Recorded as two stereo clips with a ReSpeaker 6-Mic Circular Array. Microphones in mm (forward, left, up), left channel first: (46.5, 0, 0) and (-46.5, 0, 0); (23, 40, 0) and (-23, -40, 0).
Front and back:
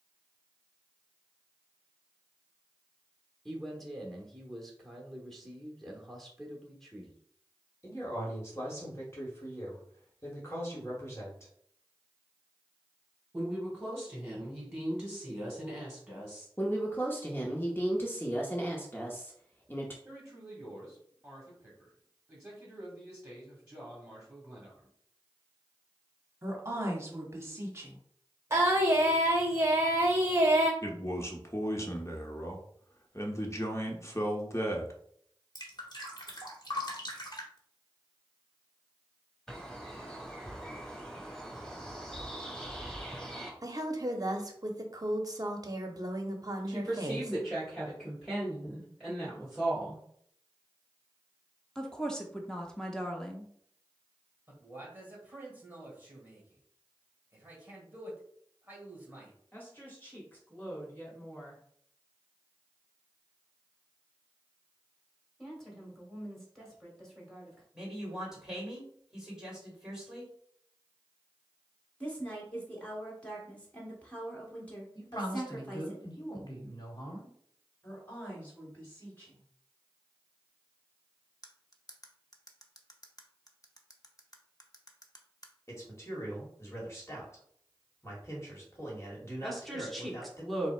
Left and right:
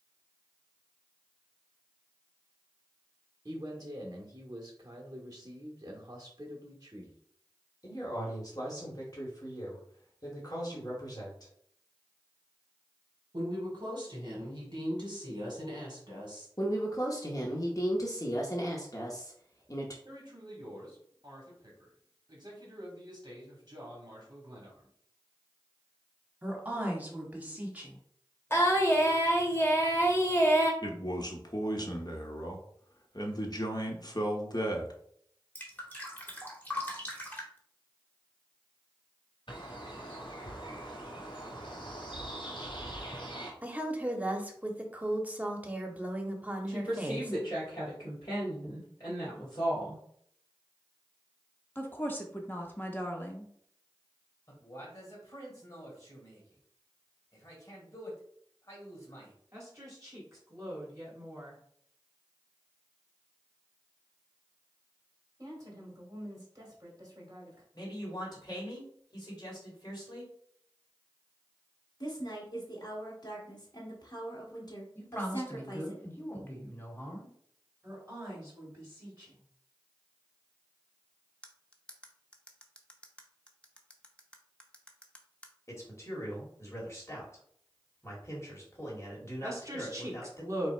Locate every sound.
3.5 s a man speaking: 85° right, 1.0 m
7.8 s a man speaking: 45° left, 1.4 m
13.3 s a woman speaking: 95° right, 2 m
16.6 s a woman speaking: 55° left, 0.8 m
20.1 s a man speaking: 105° right, 1.5 m
26.4 s a woman speaking: 170° right, 1.1 m
28.5 s singing: 120° left, 1.0 m
30.8 s a man speaking: 45° left, 0.9 m
35.5 s dripping: 5° right, 1.2 m
39.5 s a bird: 85° left, 1.3 m
43.6 s a woman speaking: 175° left, 0.8 m
46.7 s a woman speaking: 85° left, 2 m
51.8 s a woman speaking: 70° left, 0.7 m
54.5 s a man speaking: 110° left, 1.9 m
59.5 s a woman speaking: 70° right, 2.0 m
65.4 s a woman speaking: 85° right, 1.9 m
67.7 s a man speaking: 100° left, 2 m
72.0 s a woman speaking: 70° left, 1.3 m
75.0 s a man speaking: straight ahead, 1.2 m
77.8 s a woman speaking: 65° right, 2.5 m
81.4 s cutlery clinking: 15° right, 0.6 m
85.7 s a man speaking: 30° left, 1.4 m
89.4 s a woman speaking: 90° right, 1.0 m